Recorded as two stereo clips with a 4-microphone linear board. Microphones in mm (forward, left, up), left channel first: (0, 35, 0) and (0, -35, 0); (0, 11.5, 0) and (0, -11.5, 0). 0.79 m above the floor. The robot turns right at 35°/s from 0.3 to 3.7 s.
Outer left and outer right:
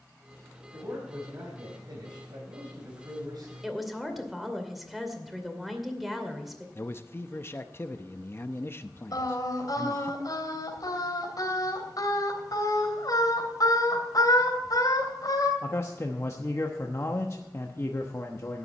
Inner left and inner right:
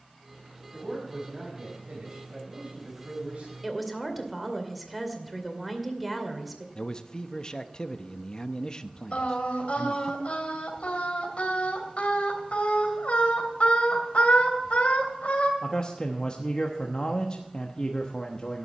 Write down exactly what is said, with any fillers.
It was hard to follow his cousin through the winding galleries, but there was feverish activity in the ammunition plants. Uh, uh, uh, uh, Augustine was eager for knowledge and eager for enjoyment.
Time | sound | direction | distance
0.7 | a man speaking | 160° right | 5 m
3.6 | a woman speaking | 5° right (ahead or behind) | 2.5 m
6.8 | a man speaking | 35° left (ahead or behind) | 0.8 m
9.1 | singing | 55° left (ahead or behind) | 2.5 m
15.6 | a man speaking | 40° left (ahead or behind) | 1.1 m